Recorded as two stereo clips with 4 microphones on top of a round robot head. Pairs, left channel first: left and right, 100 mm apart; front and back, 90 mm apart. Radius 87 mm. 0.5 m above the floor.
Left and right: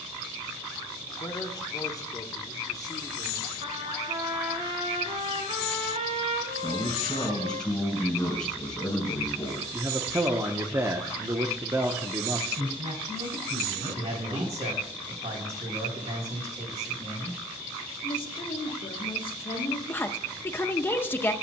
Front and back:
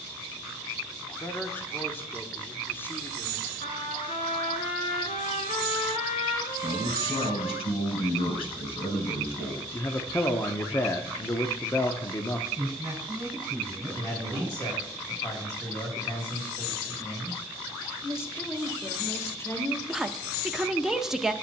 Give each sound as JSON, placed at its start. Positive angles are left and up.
{"t": 1.2, "sound": "a man speaking", "azimuth_deg": 55, "distance_m": 1.4}
{"t": 3.6, "sound": "a trumpet", "azimuth_deg": -35, "distance_m": 1.1}
{"t": 6.6, "sound": "a man speaking", "azimuth_deg": 5, "distance_m": 4.5}
{"t": 9.7, "sound": "a man speaking", "azimuth_deg": -45, "distance_m": 0.8}
{"t": 12.6, "sound": "a man speaking", "azimuth_deg": -115, "distance_m": 2.5}
{"t": 13.9, "sound": "a man speaking", "azimuth_deg": -65, "distance_m": 4.0}
{"t": 18.0, "sound": "a woman speaking", "azimuth_deg": 55, "distance_m": 2.0}
{"t": 19.9, "sound": "a woman speaking", "azimuth_deg": 100, "distance_m": 0.7}